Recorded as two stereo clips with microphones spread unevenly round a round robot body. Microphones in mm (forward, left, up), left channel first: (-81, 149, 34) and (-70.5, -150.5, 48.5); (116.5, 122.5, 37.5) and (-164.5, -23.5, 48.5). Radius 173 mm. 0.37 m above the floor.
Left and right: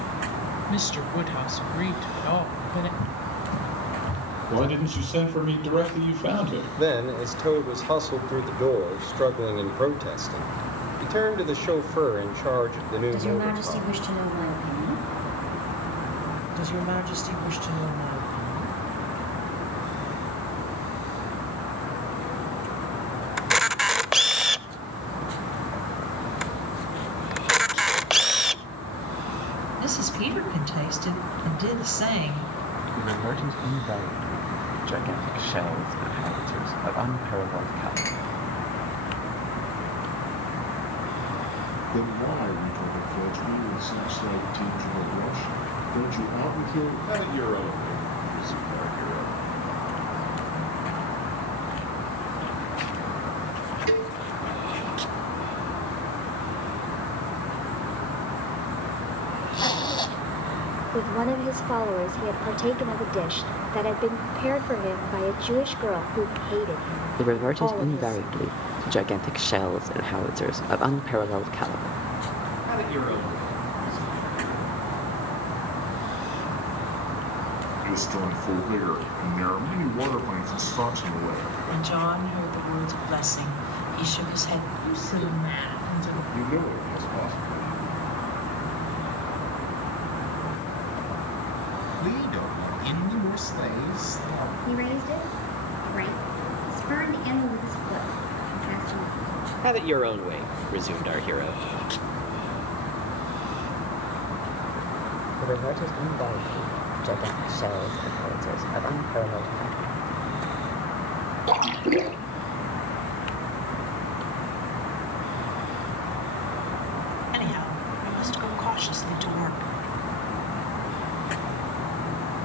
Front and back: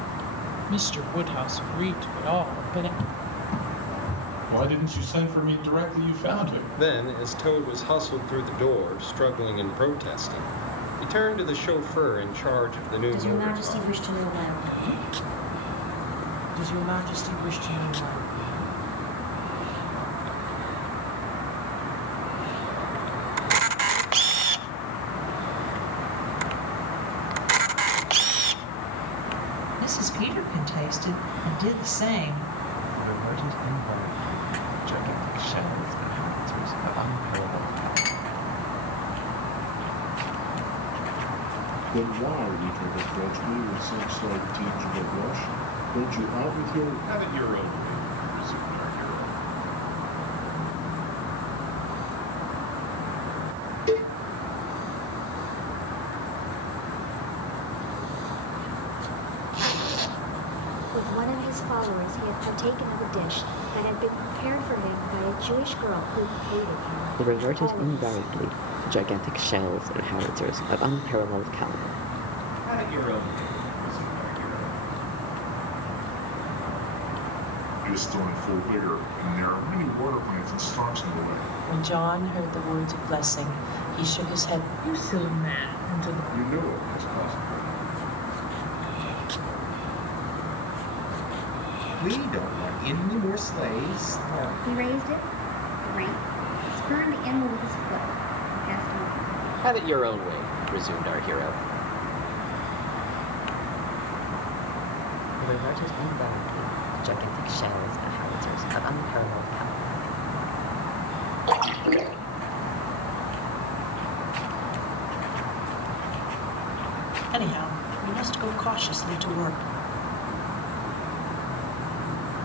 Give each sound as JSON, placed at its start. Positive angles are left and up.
{"t": 0.7, "sound": "a woman speaking", "azimuth_deg": 135, "distance_m": 1.8}
{"t": 3.0, "sound": "a cupboard door", "azimuth_deg": 110, "distance_m": 6.0}
{"t": 4.5, "sound": "a man speaking", "azimuth_deg": -155, "distance_m": 9.5}
{"t": 6.8, "sound": "a man speaking", "azimuth_deg": -10, "distance_m": 1.2}
{"t": 13.1, "sound": "a woman speaking", "azimuth_deg": -115, "distance_m": 7.0}
{"t": 16.5, "sound": "a woman speaking", "azimuth_deg": -145, "distance_m": 2.5}
{"t": 23.4, "sound": "a camera shutter", "azimuth_deg": 180, "distance_m": 0.5}
{"t": 29.8, "sound": "a woman speaking", "azimuth_deg": -120, "distance_m": 3.0}
{"t": 33.0, "sound": "a man speaking", "azimuth_deg": -175, "distance_m": 2.0}
{"t": 38.0, "sound": "a clink", "azimuth_deg": 20, "distance_m": 0.5}
{"t": 41.9, "sound": "a man speaking", "azimuth_deg": 140, "distance_m": 6.0}
{"t": 47.1, "sound": "a man speaking", "azimuth_deg": 170, "distance_m": 6.5}
{"t": 53.9, "sound": "a cowbell", "azimuth_deg": -80, "distance_m": 4.0}
{"t": 59.5, "sound": "a zipper", "azimuth_deg": 165, "distance_m": 2.0}
{"t": 60.9, "sound": "a woman speaking", "azimuth_deg": -175, "distance_m": 1.3}
{"t": 67.2, "sound": "a man speaking", "azimuth_deg": 170, "distance_m": 0.8}
{"t": 72.7, "sound": "a man speaking", "azimuth_deg": -130, "distance_m": 4.5}
{"t": 77.8, "sound": "a man speaking", "azimuth_deg": -170, "distance_m": 4.5}
{"t": 81.7, "sound": "a woman speaking", "azimuth_deg": 105, "distance_m": 2.0}
{"t": 84.8, "sound": "a woman speaking", "azimuth_deg": 110, "distance_m": 5.5}
{"t": 86.3, "sound": "a man speaking", "azimuth_deg": 155, "distance_m": 7.0}
{"t": 92.0, "sound": "a man speaking", "azimuth_deg": 90, "distance_m": 3.0}
{"t": 94.7, "sound": "a woman speaking", "azimuth_deg": 140, "distance_m": 8.0}
{"t": 99.6, "sound": "a man speaking", "azimuth_deg": -100, "distance_m": 0.9}
{"t": 105.4, "sound": "a man speaking", "azimuth_deg": 20, "distance_m": 1.2}
{"t": 111.5, "sound": "a splash", "azimuth_deg": -150, "distance_m": 2.5}
{"t": 117.3, "sound": "a woman speaking", "azimuth_deg": 100, "distance_m": 2.5}